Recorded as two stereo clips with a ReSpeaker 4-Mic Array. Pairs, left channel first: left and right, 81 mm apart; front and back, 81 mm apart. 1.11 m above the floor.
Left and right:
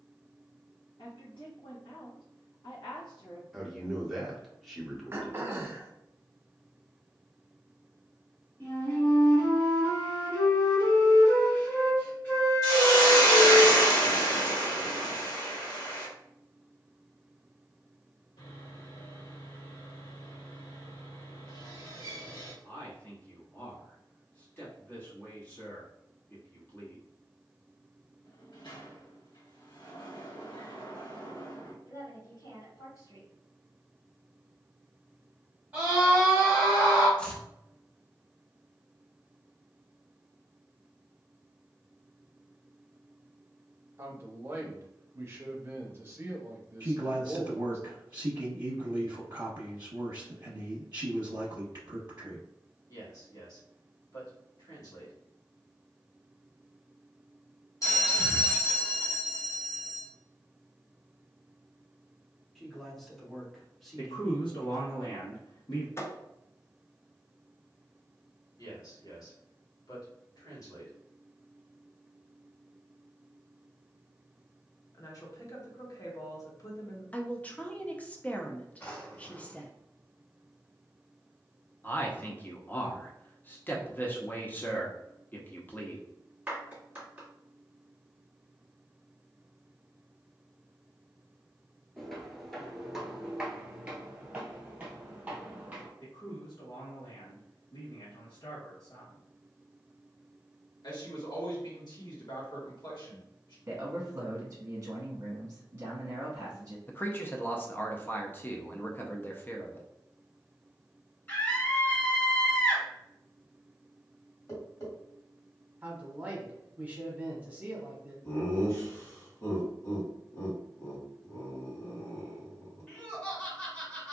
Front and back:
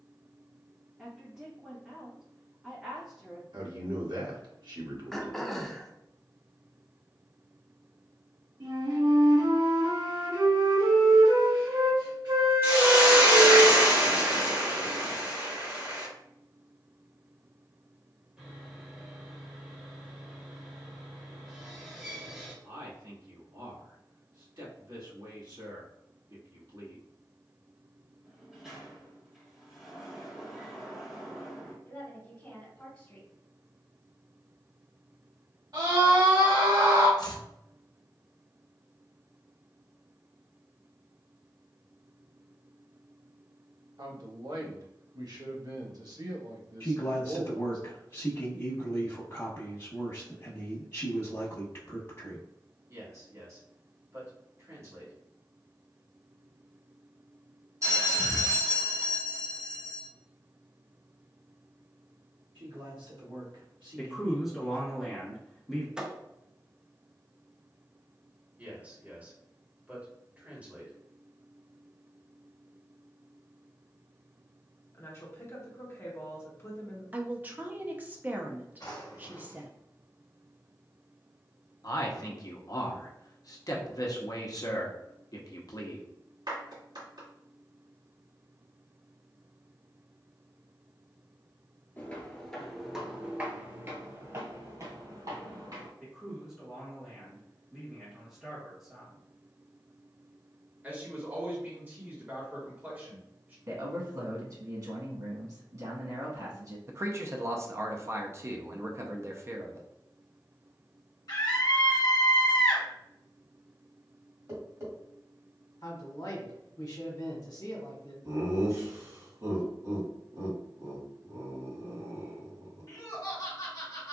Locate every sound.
1.0 s a woman speaking: 100° left, 0.9 m
3.5 s a man speaking: straight behind, 1.2 m
5.1 s throat clearing: 85° right, 0.5 m
8.6 s a flute: 150° left, 1.4 m
12.6 s a hiss: 120° left, 1.4 m
18.4 s sawing: 100° left, 1.5 m
22.6 s a man speaking: 150° left, 1.7 m
28.2 s a sliding door: 100° left, 1.3 m
31.9 s a woman speaking: 65° left, 1.8 m
35.7 s a scream: 165° right, 1.5 m
37.2 s chopping: 15° left, 0.7 m
44.0 s a man speaking: 150° right, 1.0 m
46.8 s a man speaking: 55° right, 0.8 m
52.9 s a man speaking: 130° left, 1.5 m
57.8 s a bell: 135° left, 1.3 m
62.5 s a man speaking: straight behind, 1.3 m
64.0 s a man speaking: 95° left, 1.1 m
66.0 s a thud: 105° left, 0.5 m
68.6 s a man speaking: 110° left, 1.5 m
74.9 s a woman speaking: 55° left, 1.1 m
77.1 s a woman speaking: 140° left, 0.5 m
78.8 s a drawer: 25° left, 1.1 m
81.8 s a man speaking: 30° left, 0.7 m
86.5 s a clap: 165° right, 1.9 m
92.0 s footsteps: 10° left, 1.1 m; by 95.9 s 160° right, 2 m
96.0 s a man speaking: 95° left, 1.2 m
100.8 s a man speaking: 115° left, 1.5 m
103.7 s a man speaking: 145° right, 1.2 m
106.9 s a man speaking: 145° left, 0.5 m
111.3 s a scream: 30° left, 1.1 m
114.5 s tapping: 135° left, 1.7 m
115.8 s a man speaking: 25° right, 1.2 m
118.2 s laughter: 145° left, 1.9 m
122.9 s laughter: 20° left, 1.0 m